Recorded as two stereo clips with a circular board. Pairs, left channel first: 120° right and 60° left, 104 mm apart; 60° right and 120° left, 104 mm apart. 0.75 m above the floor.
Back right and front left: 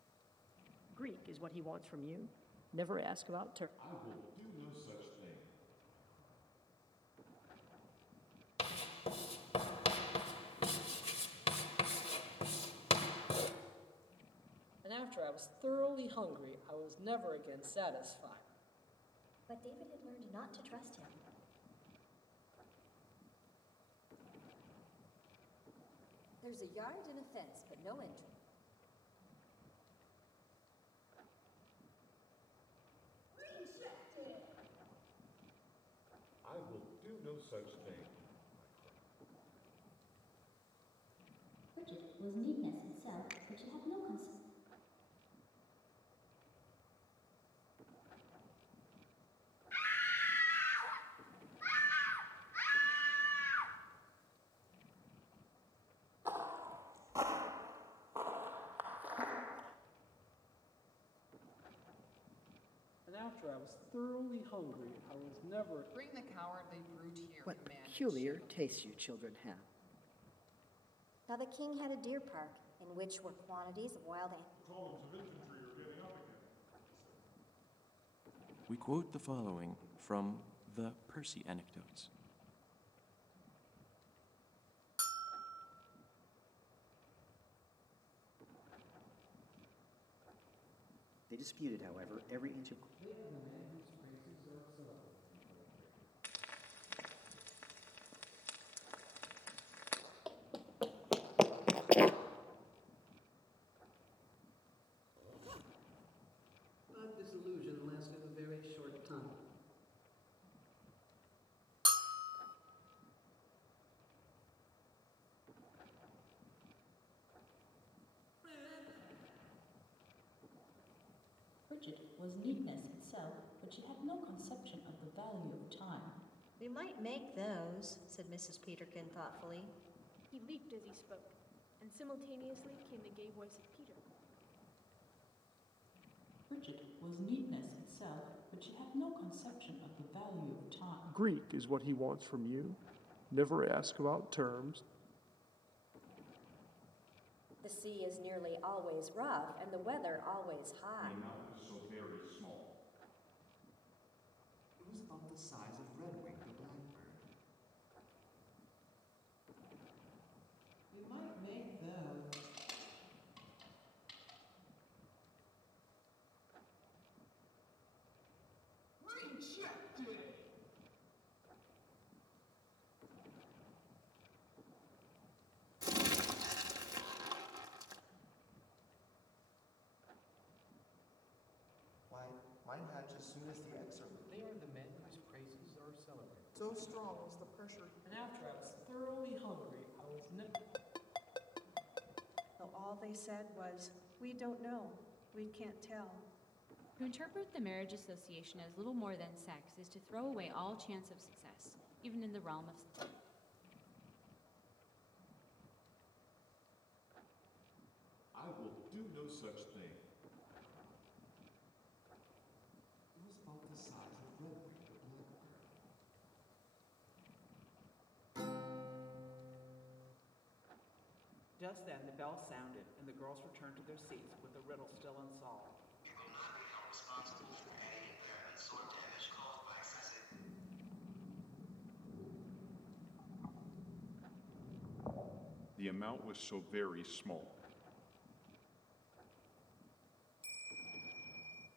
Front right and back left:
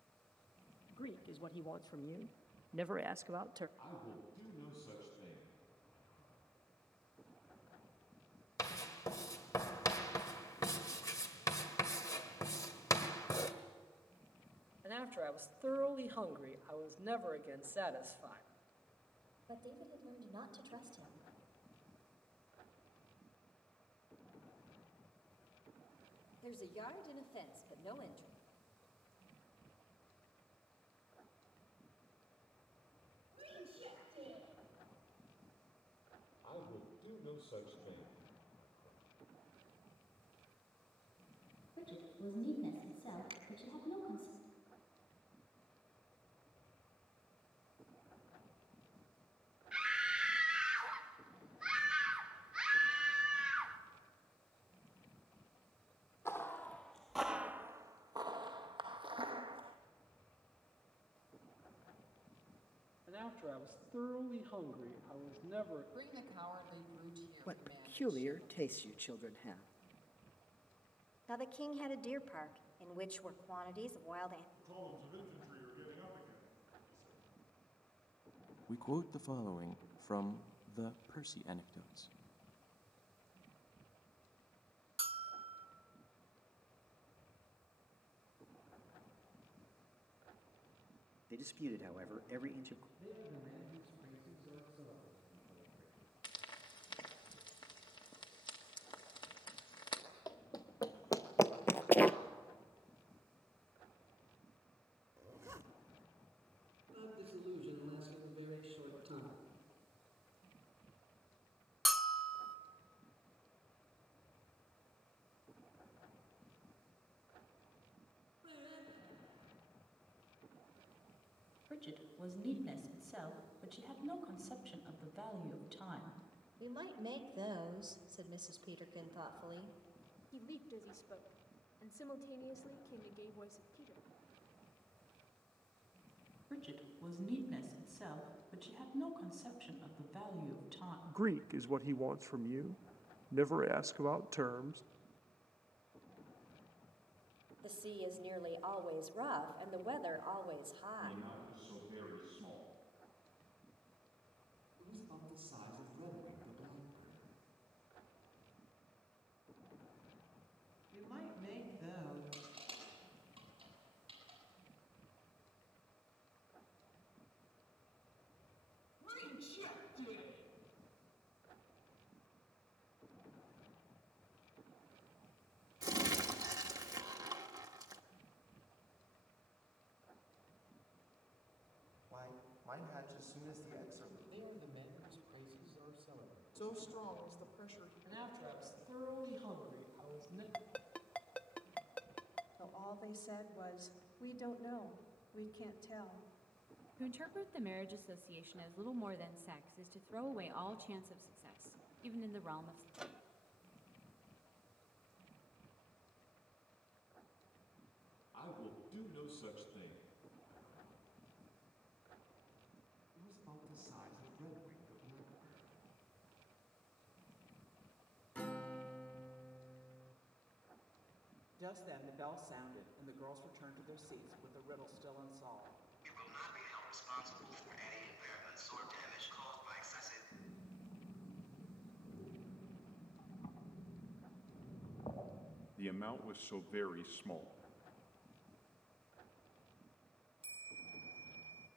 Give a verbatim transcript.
Greek is what he wants from you. Never ask about Turkey. I will do no such thing. And after I was thoroughly hungry, I was never again satisfied. But David had learned not to trust him. There's a yard and a fence, but no entry. I will do no such thing. Virtue was neatness itself, but she had no concern. And after I was thoroughly hungry, I was never... Bring the cowardly brute here. What peculiar tastes you children have. Now the king had a deer park, in which were quantities of wild animals. Columns of infantry are getting up again. We quote the following from the Percy Anecdotes. They disputed, however, every inch of... But this illusion lasted a very short time. Bridget was neatness itself, but she had no conception of the value of time. We might make those, said Missus Peterkin thoughtfully. He leaped as he spoke, and simultaneously came the gay voice of Peter. Bridget was neatness itself, but she had no conception of the value of time. Greek is what he wants from you. Never ask about terms. The sea is nearly always rough, and the weather always high. The amount is so very small. It was about the size of Redwing the blackbird. You might make those. Rejected! Why, mine hatch as soon as the eggs are laid. They are the men whose praises are celebrated. So strong was the pressure. And after I was thoroughly hungry, I was never... So all they said was, we don't know, we can't tell. To interpret the marriage association as little more than sex is to throw away all chance of success, even in the realm of... I will do no such thing. It was about the size of Redwing the blackbird. Just then the bell sounded, and the girls returned to their seats with the riddle still unsolved. It will not be held responsible for any impairments or damage caused by excessive. The amount was so very small.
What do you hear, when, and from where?
0.9 s a man speaking: 40° right, 1.1 m; by 3.7 s 85° left, 0.8 m
3.8 s a man speaking: 110° right, 6.5 m
8.6 s writing: 115° right, 1.7 m
14.8 s a man speaking: 55° left, 1.1 m
19.5 s a woman speaking: 160° left, 3.5 m
26.4 s a woman speaking: 75° right, 2 m
33.3 s a woman speaking: 125° left, 3.5 m
36.4 s a man speaking: 45° right, 3.5 m
41.8 s a woman speaking: 95° right, 5 m
43.3 s a finger snap: 140° left, 3.5 m
49.7 s a scream: 165° right, 0.7 m
56.2 s footsteps: straight ahead, 1.2 m; by 59.8 s 140° left, 1.8 m
63.1 s a man speaking: 170° right, 1.2 m
65.9 s a woman speaking: 155° left, 3.5 m
67.5 s a man speaking: 5° right, 0.7 m
71.3 s a woman speaking: 15° left, 1.1 m
74.5 s a man speaking: 175° right, 10 m
78.7 s a man speaking: 25° right, 0.5 m
85.0 s a bell: 110° left, 0.7 m
91.3 s a man speaking: 80° left, 1.0 m
93.0 s a man speaking: 165° right, 7.5 m
96.2 s frying: 60° right, 1.6 m
100.3 s running footsteps: 25° right, 1.3 m; by 102.2 s 100° right, 0.7 m
105.2 s a zipper: 60° left, 0.8 m
106.9 s a man speaking: 140° left, 6.5 m
111.8 s a bell: 30° left, 1.1 m
118.4 s singing: 150° left, 4.5 m
121.7 s a woman speaking: 150° right, 4.5 m
126.6 s a woman speaking: 160° left, 2.5 m
130.3 s a woman speaking: 15° right, 1.4 m
136.5 s a woman speaking: 155° right, 6 m
141.1 s a man speaking: 75° left, 0.6 m
147.6 s a woman speaking: 100° left, 1.6 m
151.0 s a man speaking: 170° left, 6.5 m
154.8 s a man speaking: 145° left, 8 m
160.9 s a woman speaking: 150° right, 5.5 m
162.3 s crushing: 145° left, 7.5 m
169.0 s a woman speaking: 80° right, 5 m
175.8 s crumpling: 90° left, 1.3 m
182.1 s a man speaking: 175° right, 5.5 m
184.3 s a man speaking: 140° left, 4.5 m
186.6 s a woman speaking: 65° right, 3.5 m
188.1 s a man speaking: 170° left, 6.5 m
190.5 s a ringtone: 135° right, 0.6 m
192.6 s a woman speaking: 25° right, 2 m
197.0 s a woman speaking: 135° left, 1.0 m
202.9 s a microwave: 160° right, 1.1 m
208.3 s a man speaking: 85° right, 5.5 m
213.1 s a man speaking: 165° right, 6.5 m
218.3 s a guitar: 15° left, 1.0 m
221.6 s a woman speaking: 165° left, 2.5 m
226.0 s a man speaking: 150° right, 7 m
230.3 s breathing: 65° right, 3 m
235.8 s a man speaking: 45° right, 1.0 m
240.4 s a bell: 95° left, 1.3 m